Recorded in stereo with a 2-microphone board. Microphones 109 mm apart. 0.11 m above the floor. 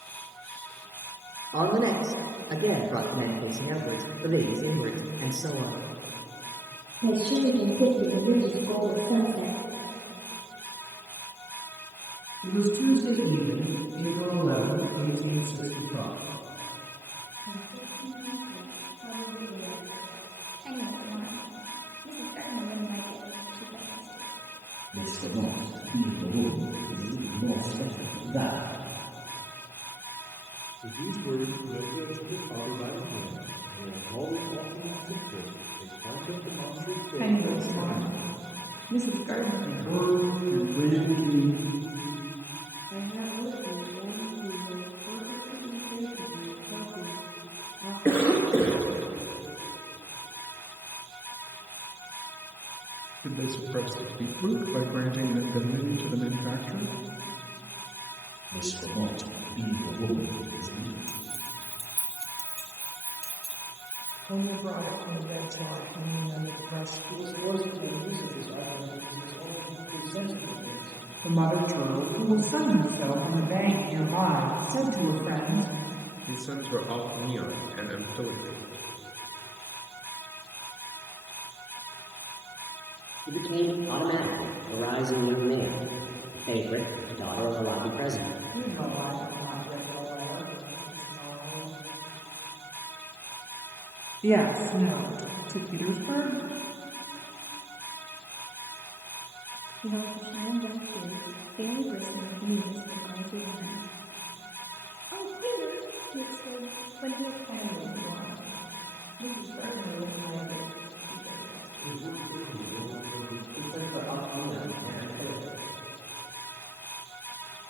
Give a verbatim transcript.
On the next, again brought men facing upwards, the ladies inwards, and so on. They showed him quickly the rigid gold sunset. It was Tuesday evening, April eleventh, eighteen sixty-five. Mister Moss, the woman, is even more special than that. With these words, Pinocchio took his father by the hand, and they always walking in tiptoe, they climbed up the monster's face. Penny smiled. Missus Gardner. Oh, you pretty. I have looked at one who was perfectly capable of Did they suppress the beet root by granting an indemnity to the manufacturer? Mister Mott, being a woman, is neat. When you brought it from that talk, coming under the press, it was wasn't the use of this argument, it was all sensible things. The mother turtle, who was sunning herself on the bank nearby, said to her friends, "These suns were off neon and amphilicate." He became automatically a rising young man, a favorite, daughter of a lobby president. You know why I'm not yet all no. Yes, no. To Petersburg? He held the shining black beard, fairly bristling with news from country women. "Oh, Peter!" he exclaimed, when he had finally gone. Missus Gardner was delighted.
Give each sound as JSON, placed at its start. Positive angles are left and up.
{"t": 1.5, "sound": "a woman speaking", "side_deg": -35, "distance_m": 1.2}
{"t": 7.0, "sound": "a woman speaking", "side_deg": -55, "distance_m": 3.0}
{"t": 12.4, "sound": "a man speaking", "side_deg": 30, "distance_m": 2.0}
{"t": 17.4, "sound": "a woman speaking", "side_deg": -10, "distance_m": 3.5}
{"t": 20.6, "sound": "a woman speaking", "side_deg": 0, "distance_m": 2.0}
{"t": 24.9, "sound": "a man speaking", "side_deg": -25, "distance_m": 1.7}
{"t": 30.8, "sound": "a man speaking", "side_deg": 30, "distance_m": 1.5}
{"t": 37.1, "sound": "a woman speaking", "side_deg": 25, "distance_m": 2.0}
{"t": 39.6, "sound": "a man speaking", "side_deg": 10, "distance_m": 1.9}
{"t": 42.9, "sound": "a woman speaking", "side_deg": 5, "distance_m": 2.0}
{"t": 48.0, "sound": "a cough", "side_deg": 20, "distance_m": 1.7}
{"t": 53.2, "sound": "a man speaking", "side_deg": 0, "distance_m": 1.4}
{"t": 58.5, "sound": "a man speaking", "side_deg": 40, "distance_m": 2.0}
{"t": 61.1, "sound": "keys jangling", "side_deg": -5, "distance_m": 2.5}
{"t": 64.2, "sound": "a woman speaking", "side_deg": -25, "distance_m": 1.2}
{"t": 67.1, "sound": "a man speaking", "side_deg": -40, "distance_m": 3.0}
{"t": 71.2, "sound": "a woman speaking", "side_deg": -20, "distance_m": 2.0}
{"t": 76.3, "sound": "a man speaking", "side_deg": 0, "distance_m": 1.2}
{"t": 83.3, "sound": "a man speaking", "side_deg": 40, "distance_m": 1.3}
{"t": 88.5, "sound": "a woman speaking", "side_deg": 10, "distance_m": 3.5}
{"t": 94.2, "sound": "a woman speaking", "side_deg": 20, "distance_m": 1.7}
{"t": 99.8, "sound": "a woman speaking", "side_deg": 20, "distance_m": 1.8}
{"t": 105.1, "sound": "a woman speaking", "side_deg": 25, "distance_m": 1.7}
{"t": 107.4, "sound": "a woman speaking", "side_deg": -35, "distance_m": 4.0}
{"t": 111.8, "sound": "a man speaking", "side_deg": -50, "distance_m": 3.0}
{"t": 113.5, "sound": "a man speaking", "side_deg": -35, "distance_m": 4.0}